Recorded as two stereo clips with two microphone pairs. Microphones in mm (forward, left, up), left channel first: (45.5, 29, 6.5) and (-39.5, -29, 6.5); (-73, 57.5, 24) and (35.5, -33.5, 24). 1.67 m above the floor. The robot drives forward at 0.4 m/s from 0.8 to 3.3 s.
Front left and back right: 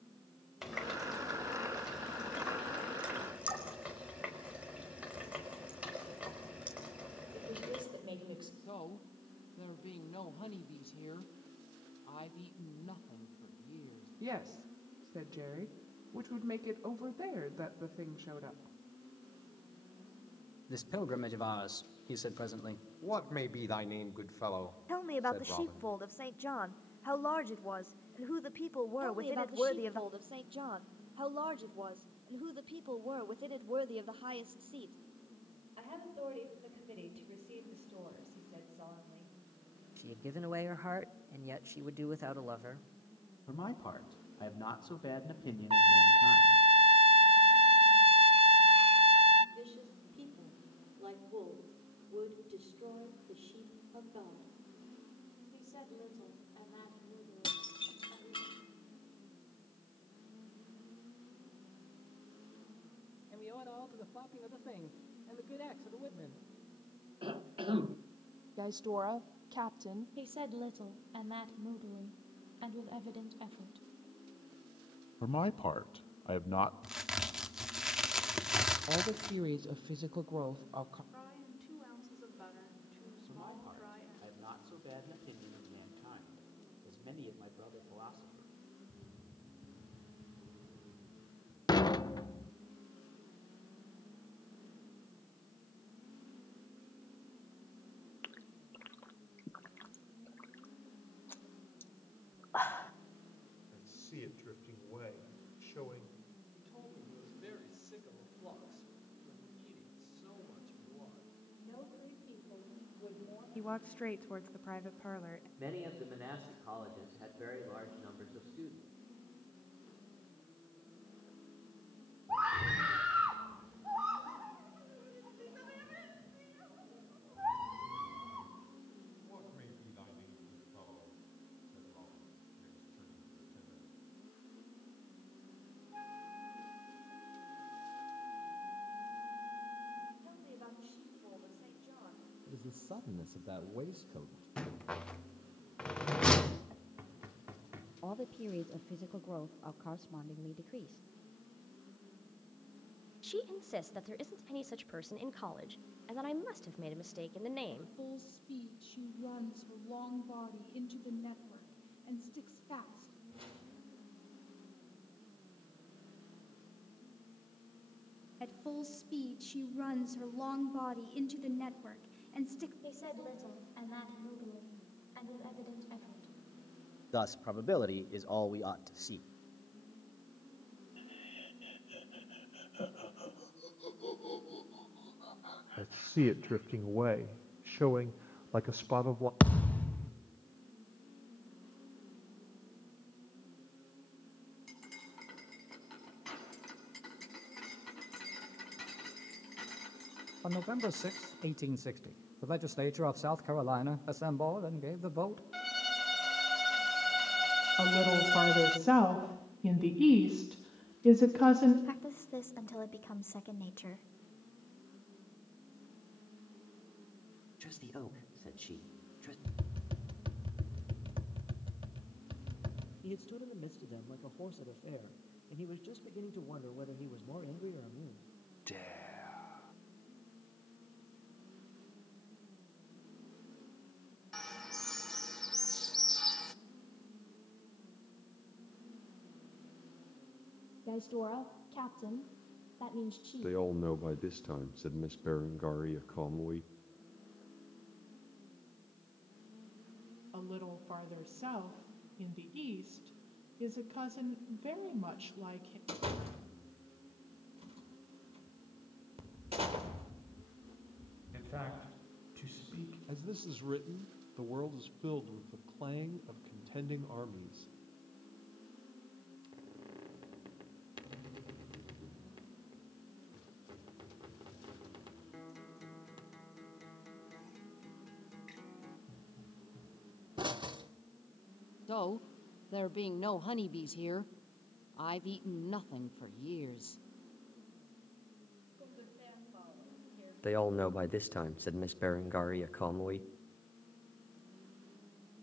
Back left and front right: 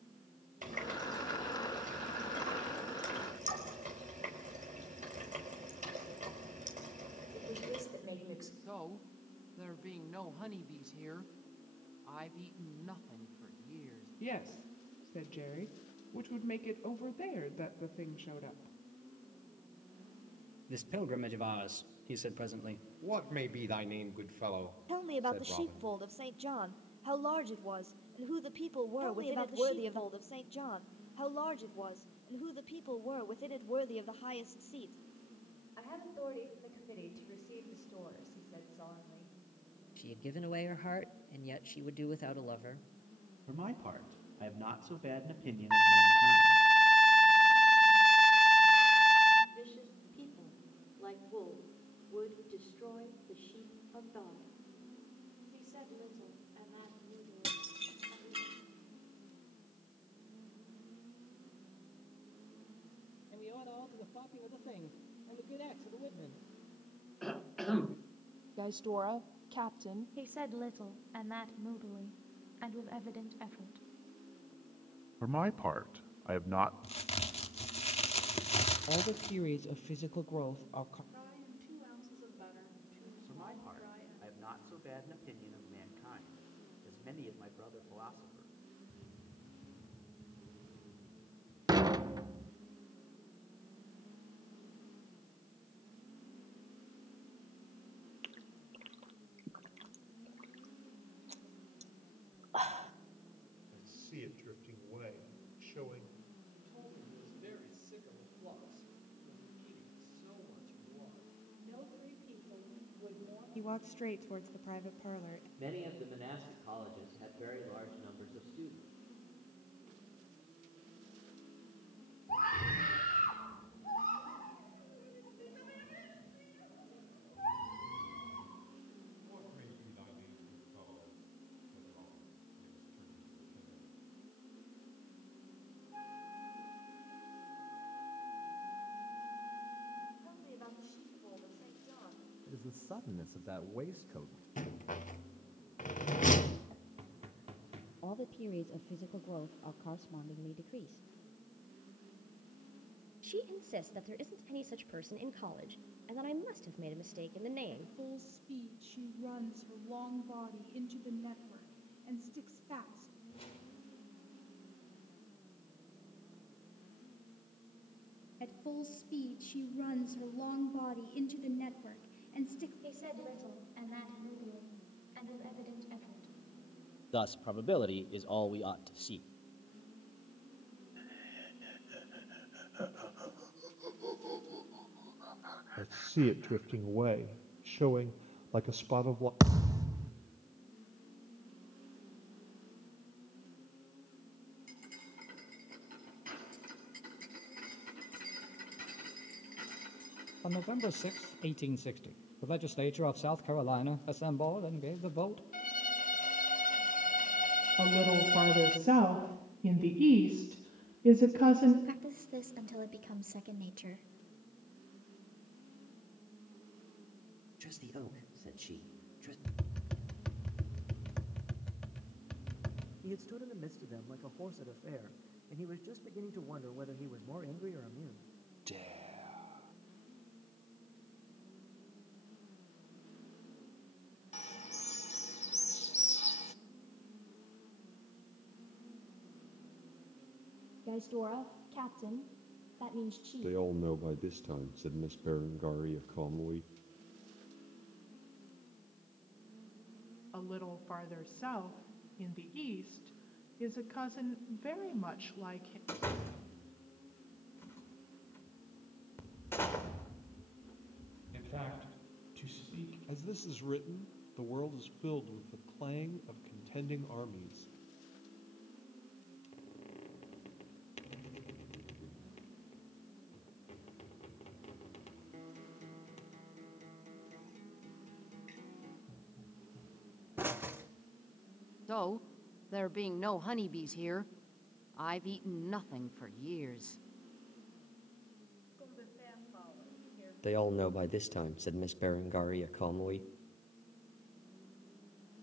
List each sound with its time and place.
0.6 s a running tap: 60° right, 6 m; by 7.8 s 70° right, 5.5 m
7.3 s a woman speaking: 105° right, 7.5 m
8.7 s a woman speaking: 45° left, 1.5 m
14.2 s a woman speaking: 165° left, 1.9 m
20.7 s a man speaking: 15° right, 1.6 m
23.0 s a man speaking: 20° right, 1.8 m
24.9 s a woman speaking: 25° right, 0.8 m
29.0 s a woman speaking: 175° right, 0.9 m
35.8 s a woman speaking: 155° right, 7 m
40.0 s a man speaking: 150° left, 1.2 m
43.5 s a man speaking: 10° right, 2.5 m
45.7 s a trumpet: 130° right, 0.5 m
49.5 s a woman speaking: 140° right, 5.5 m
55.5 s a woman speaking: 15° right, 6 m
57.4 s dishes clattering: 5° left, 2 m
63.3 s a man speaking: 110° left, 1.4 m
67.2 s a cough: 135° right, 1.1 m
68.6 s a woman speaking: 100° right, 0.7 m
70.2 s a woman speaking: 120° right, 1.6 m
75.2 s a man speaking: 40° left, 1.0 m
76.8 s a crack: 130° left, 1.6 m
78.9 s a woman speaking: 175° left, 1.4 m
81.1 s a woman speaking: 60° right, 5.5 m
83.3 s a man speaking: 115° right, 4 m
88.9 s tapping: 135° right, 7 m
91.7 s dishes clattering: 10° left, 0.9 m
98.2 s a gasp: 30° right, 1.0 m
103.7 s a man speaking: 25° right, 5 m
106.5 s a man speaking: 60° right, 7 m
111.6 s a woman speaking: 20° right, 8.5 m
113.5 s a woman speaking: 110° left, 1.8 m
115.6 s a man speaking: 75° right, 4.5 m
122.3 s a scream: 150° left, 5.5 m
129.2 s a man speaking: 35° right, 9.5 m
135.9 s a flute: 90° right, 1.3 m
140.2 s a woman speaking: 155° right, 8 m
142.5 s a man speaking: 120° right, 1.2 m
144.6 s a rattle: 115° left, 1.2 m
146.7 s knocking: 80° right, 3 m
148.0 s a woman speaking: 115° left, 1.0 m
153.2 s a woman speaking: 55° right, 1.1 m
157.7 s a woman speaking: 5° left, 3.5 m
163.3 s a whoosh: 170° right, 7 m
168.4 s a woman speaking: 125° left, 2.5 m
172.8 s a woman speaking: 25° right, 9 m
177.1 s a man speaking: 90° left, 0.7 m
181.0 s laughter: 30° left, 1.9 m
185.8 s a man speaking: 75° right, 0.7 m
189.4 s a thud: 15° right, 1.0 m
194.7 s cutlery clinking: 55° right, 9.5 m
200.4 s a man speaking: 160° left, 0.8 m
205.5 s a violin: 125° left, 0.5 m
207.8 s a woman speaking: 60° right, 3 m
211.8 s a woman speaking: 35° right, 1.5 m
217.6 s a man speaking: 40° right, 3.5 m
219.4 s tapping: 135° right, 1.6 m
223.0 s a man speaking: 30° left, 1.4 m
228.7 s whispering: 30° right, 0.7 m
234.3 s a bird: 120° left, 0.8 m
240.9 s a woman speaking: 5° left, 1.5 m
243.4 s a man speaking: 40° right, 0.8 m
250.3 s a woman speaking: 140° right, 2.5 m
255.9 s a door slam: 145° right, 3.5 m
261.3 s a man speaking: 80° right, 7.5 m
263.1 s a man speaking: 175° right, 1.4 m
269.4 s a squeak: straight behind, 4 m
275.3 s a guitar: 60° right, 2.5 m
279.1 s a pop: 115° right, 1.3 m
281.9 s a woman speaking: 60° left, 0.6 m
288.8 s a woman speaking: 145° right, 4 m
290.4 s a man speaking: 105° left, 1.1 m